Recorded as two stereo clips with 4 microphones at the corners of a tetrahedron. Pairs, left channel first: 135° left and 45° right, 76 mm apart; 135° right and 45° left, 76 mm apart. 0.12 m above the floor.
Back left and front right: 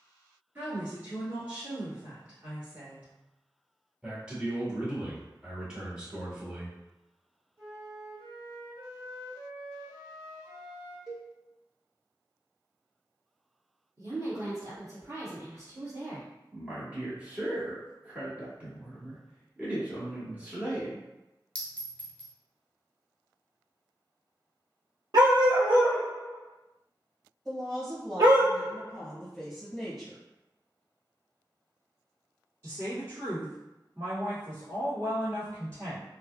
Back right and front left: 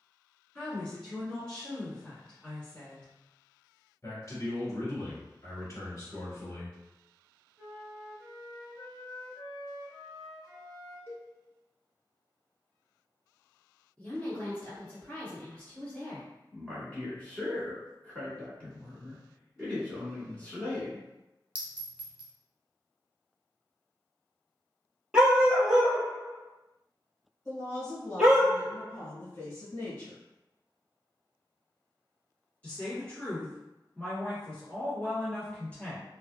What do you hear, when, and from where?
0.6 s a woman speaking: 70° right, 1.1 m
4.0 s a man speaking: 120° right, 1.5 m
7.6 s a flute: 45° right, 1.8 m
11.1 s a cowbell: 120° right, 1.6 m
14.0 s a woman speaking: 70° right, 2.0 m
16.5 s a man speaking: 85° right, 1.2 m
21.6 s a clink: 90° left, 0.7 m
25.1 s a dog barking: 35° right, 1.0 m
27.4 s a woman speaking: 135° right, 1.7 m
32.6 s a woman speaking: 75° right, 1.8 m